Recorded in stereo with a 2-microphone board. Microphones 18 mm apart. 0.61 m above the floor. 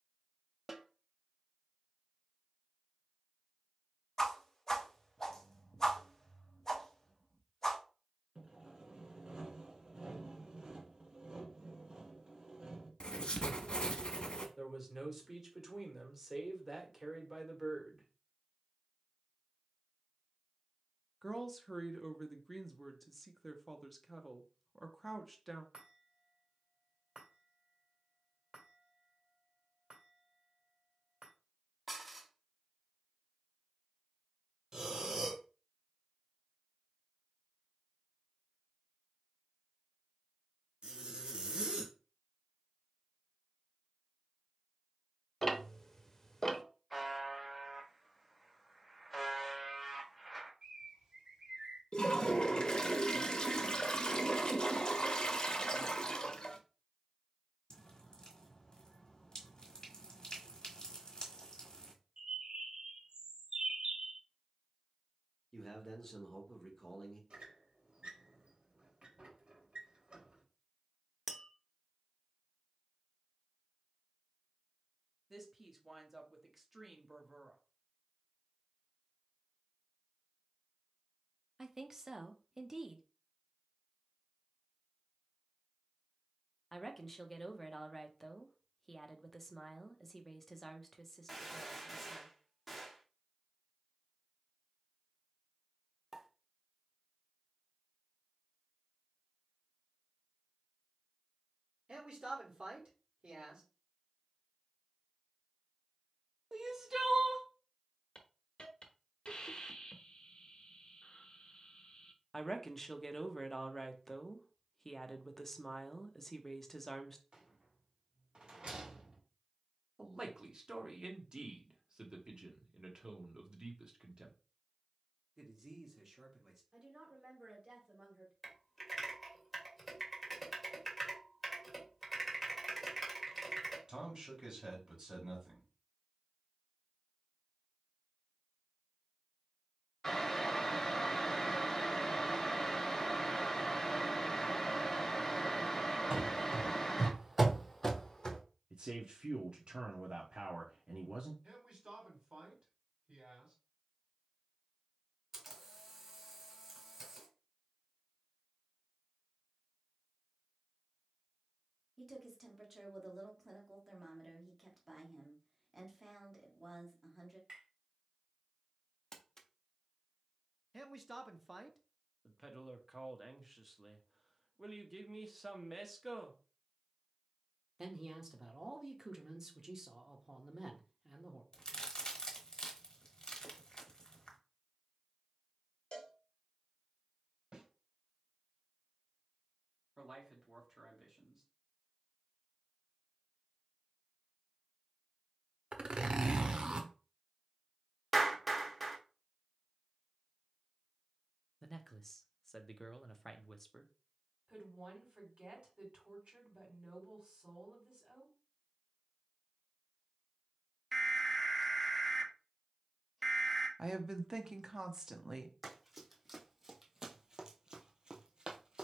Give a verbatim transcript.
There was no speech between them save that carried by the bird. Girls hurried over the greensward to seek their father's cattle, or crouched down. You have then some hope of recalling it? This piece winds up with extreme bravura. I think so, indeed. I reckon she'll get over it all right, though, he added with a smile as he raised his arms to assist her. Can't we stop and fight? He asked. Please don't! I reckon she'll get over it all right, though, he added with a smile as he raised his arms. A likely story indeed, said the pigeon in a tone of the deepest contempt. The disease has sharpened my... I do not remember a death among her... Tom shook his head but said nothing. It saved fuel to turn without power, and he wasn't... Can't we stop and fight? He asked. He took his temperature with a little clinical thermometer he kept by him and found it was a hundred. Can't we stop and fight? The peddler called anxiously. Will you give me some mesco? Then he asked about all the accoutrements which he saw upon the men and the horse. Her life had dwarfed her ambitions. The necklace, said the girl in a frightened whisper. Could one forget the tortured but noble soul of this oaf? I have been thinking constantly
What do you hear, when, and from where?
0.7 s a snare drum: 15° right (ahead or behind), 0.6 m
4.2 s a whoosh: 25° left (ahead or behind), 0.8 m
8.3 s sawing: 60° right (ahead or behind), 1.3 m
13.0 s writing: 60° left (ahead or behind), 0.7 m
14.6 s a man speaking: 10° right (ahead or behind), 1.5 m
21.2 s a woman speaking: 10° left (ahead or behind), 0.5 m
25.7 s a chime: 70° right (ahead or behind), 2 m
31.9 s dishes clattering: centre (ahead or behind), 0.7 m
34.7 s breathing: 25° right (ahead or behind), 1.1 m
40.8 s a zipper: 65° right (ahead or behind), 1.6 m
45.4 s ticking: 20° left (ahead or behind), 0.6 m
46.9 s a buzzer: centre (ahead or behind), 1.4 m
50.6 s a bird: 65° right (ahead or behind), 2 m
51.9 s a toilet flushing: 50° left (ahead or behind), 0.6 m
57.7 s dripping: 45° left (ahead or behind), 1.3 m
62.2 s a bird: 55° right (ahead or behind), 0.8 m
65.5 s a man speaking: 25° left (ahead or behind), 1.2 m
67.3 s a squeak: 75° right (ahead or behind), 1.4 m
71.3 s tapping: centre (ahead or behind), 0.6 m
75.3 s a woman speaking: 5° right (ahead or behind), 0.9 m
81.6 s a woman speaking: 25° right (ahead or behind), 0.6 m
86.7 s a woman speaking: 15° left (ahead or behind), 0.7 m
91.3 s a gunshot: 5° right (ahead or behind), 1.0 m
96.1 s a pop: 10° right (ahead or behind), 0.6 m
101.9 s a man speaking: 55° right (ahead or behind), 2 m
106.5 s crying: 25° right (ahead or behind), 0.6 m
108.2 s a hiss: 60° left (ahead or behind), 0.9 m
112.3 s a woman speaking: 20° left (ahead or behind), 0.7 m
117.3 s a rattle: 50° right (ahead or behind), 1.5 m
120.0 s a man speaking: 40° right (ahead or behind), 1.1 m
125.4 s a man speaking: 25° right (ahead or behind), 1.1 m
126.7 s a woman speaking: 55° right (ahead or behind), 1.9 m
128.4 s typing on a keyboard: centre (ahead or behind), 1.5 m
133.9 s a man speaking: 40° right (ahead or behind), 1.7 m
140.0 s boiling: 20° left (ahead or behind), 1.0 m
146.1 s running footsteps: 55° right (ahead or behind), 1.6 m; by 148.4 s 40° left (ahead or behind), 1.1 m
148.7 s a man speaking: 50° right (ahead or behind), 0.8 m
151.4 s a man speaking: 60° right (ahead or behind), 2.5 m
155.3 s a camera shutter: 15° right (ahead or behind), 2 m
162.0 s a woman speaking: centre (ahead or behind), 1.4 m
167.5 s tapping: 50° right (ahead or behind), 1.9 m
169.1 s crumpling: 25° left (ahead or behind), 0.6 m
170.7 s a man speaking: 5° right (ahead or behind), 0.5 m
172.2 s a man speaking: centre (ahead or behind), 0.7 m
177.8 s a man speaking: 25° right (ahead or behind), 1.0 m
181.5 s a crack: 45° left (ahead or behind), 1.0 m
185.9 s a cowbell: 75° left (ahead or behind), 1.1 m
187.5 s a snare drum: 65° right (ahead or behind), 2.5 m
190.0 s a man speaking: 20° right (ahead or behind), 1.4 m
195.7 s a zipper: 70° right (ahead or behind), 0.7 m
198.1 s a clap: 5° left (ahead or behind), 1.2 m
201.6 s a man speaking: 20° left (ahead or behind), 0.6 m
204.5 s a woman speaking: 60° right (ahead or behind), 2 m
210.9 s an alarm: centre (ahead or behind), 0.8 m
213.8 s a woman speaking: 25° right (ahead or behind), 0.7 m
215.6 s running footsteps: 5° right (ahead or behind), 1.6 m; by 218.8 s 55° right (ahead or behind), 1.1 m